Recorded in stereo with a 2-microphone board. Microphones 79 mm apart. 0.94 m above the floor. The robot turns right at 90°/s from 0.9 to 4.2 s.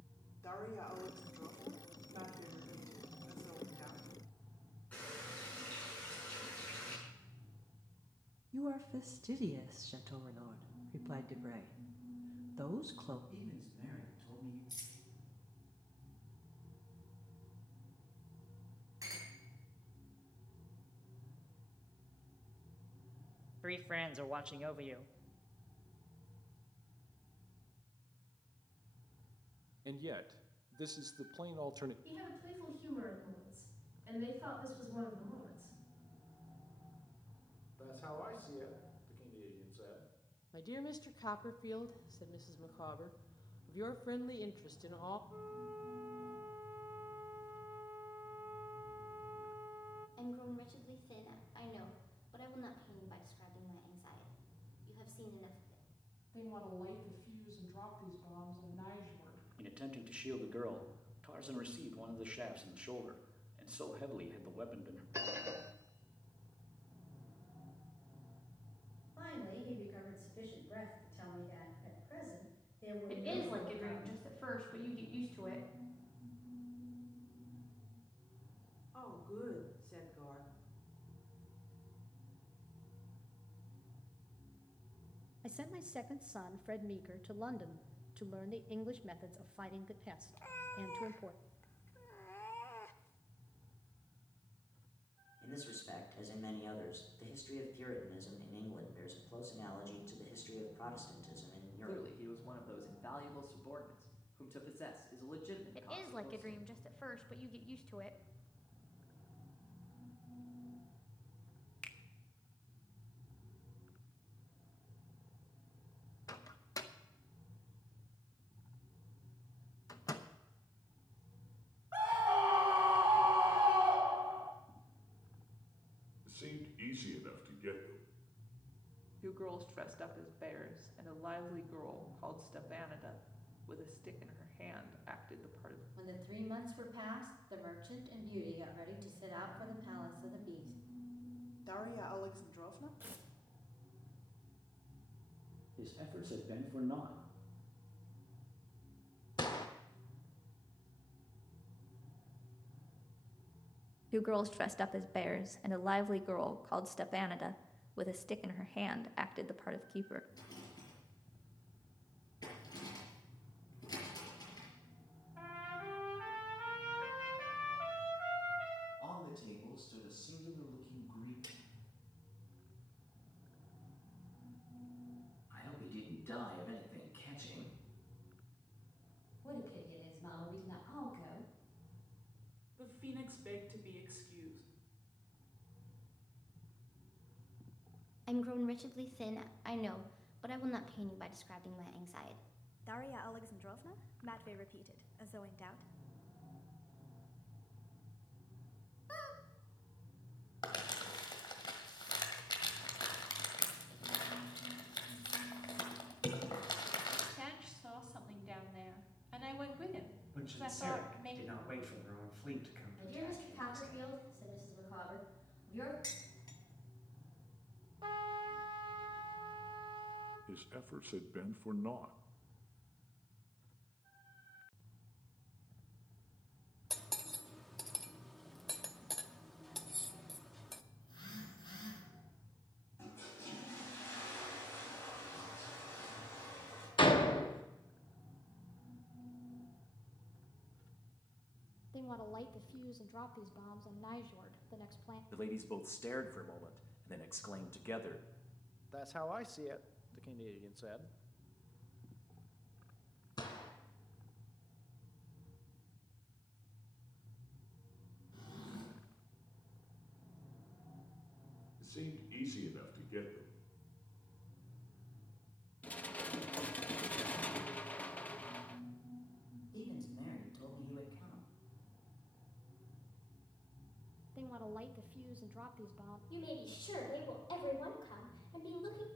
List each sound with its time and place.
0.4 s a woman speaking: 145° left, 3 m; by 4.1 s 75° left, 3 m
4.9 s a running tap: 15° left (ahead or behind), 7.5 m
8.5 s a woman speaking: 40° right (ahead or behind), 0.7 m
13.3 s a man speaking: 15° right (ahead or behind), 6 m
14.7 s a dropped coin: 55° left (ahead or behind), 3 m
19.0 s a clink: 45° right (ahead or behind), 4.5 m
23.6 s a man speaking: 10° right (ahead or behind), 0.7 m
29.9 s a man speaking: 55° right (ahead or behind), 0.6 m
32.0 s a woman speaking: 30° right (ahead or behind), 7 m
37.8 s a man speaking: 25° left (ahead or behind), 3.5 m
40.5 s a woman speaking: 50° left (ahead or behind), 0.8 m
45.3 s a flute: 30° right (ahead or behind), 1.1 m
50.2 s a woman speaking: 75° left (ahead or behind), 2 m
56.3 s a woman speaking: 40° left (ahead or behind), 5.5 m
59.6 s a man speaking: 15° right (ahead or behind), 1.8 m
65.1 s a bell: 35° right (ahead or behind), 1.1 m
69.2 s a woman speaking: 30° left (ahead or behind), 4 m
73.1 s a woman speaking: 10° left (ahead or behind), 2.5 m
78.9 s a woman speaking: 15° left (ahead or behind), 3 m
85.4 s a woman speaking: 15° right (ahead or behind), 0.8 m
90.3 s a cat meowing: 30° left (ahead or behind), 0.6 m
95.4 s a man speaking: 35° left (ahead or behind), 3 m
101.8 s a man speaking: 30° left (ahead or behind), 1.7 m
105.8 s a woman speaking: 10° left (ahead or behind), 1.1 m
111.8 s a finger snap: 15° left (ahead or behind), 0.8 m
116.3 s a microwave: 45° left (ahead or behind), 0.8 m
121.9 s a scream: 40° right (ahead or behind), 2 m
126.2 s a man speaking: 30° right (ahead or behind), 3 m
129.2 s a woman speaking: 15° right (ahead or behind), 1.5 m
136.0 s a woman speaking: 70° right (ahead or behind), 2.5 m
141.7 s a woman speaking: 60° left (ahead or behind), 1.7 m
143.0 s tearing paper: 25° right (ahead or behind), 1.3 m
145.8 s a man speaking: 60° right (ahead or behind), 1.9 m
149.4 s a gunshot: 65° left (ahead or behind), 1.4 m
154.1 s a woman speaking: centre (ahead or behind), 0.7 m
160.3 s a rattle: 50° left (ahead or behind), 5.5 m
165.4 s a trumpet: 15° right (ahead or behind), 4 m
169.0 s a man speaking: 85° left, 4 m
171.4 s a snare drum: 65° right (ahead or behind), 3.5 m
175.5 s a man speaking: 25° left (ahead or behind), 8.5 m
179.4 s a woman speaking: 35° left (ahead or behind), 6 m
182.8 s a woman speaking: 25° right (ahead or behind), 3 m
188.3 s a woman speaking: centre (ahead or behind), 1.1 m
192.9 s a woman speaking: 25° left (ahead or behind), 0.7 m
199.1 s a squeak: 20° left (ahead or behind), 1.4 m
200.6 s crumpling: 70° left (ahead or behind), 1.7 m
207.4 s a woman speaking: 10° right (ahead or behind), 2.5 m
210.3 s a man speaking: 5° right (ahead or behind), 5 m
213.0 s a woman speaking: 30° left (ahead or behind), 8 m
216.0 s dishes clattering: 55° left (ahead or behind), 1.4 m
218.0 s a trumpet: 75° right (ahead or behind), 1.1 m
220.5 s a man speaking: 25° right (ahead or behind), 0.8 m
226.9 s cutlery clinking: centre (ahead or behind), 0.6 m
231.0 s a phone buzzing: 80° left, 5.5 m
233.0 s a toilet flushing: 30° left (ahead or behind), 4 m
237.0 s a door slam: 80° left, 1.1 m
241.9 s a woman speaking: 55° left (ahead or behind), 1.2 m
245.3 s a man speaking: 30° left (ahead or behind), 1.3 m
248.9 s a man speaking: centre (ahead or behind), 0.6 m
253.4 s a gunshot: 65° left (ahead or behind), 1.9 m
258.3 s a drawer: 65° left (ahead or behind), 3.5 m
261.8 s a man speaking: 40° left (ahead or behind), 3 m
265.8 s dishes clattering: 20° left (ahead or behind), 0.6 m
269.7 s a man speaking: 65° left (ahead or behind), 4.5 m
274.4 s a woman speaking: 20° right (ahead or behind), 1.1 m
276.3 s a woman speaking: 80° left, 4.5 m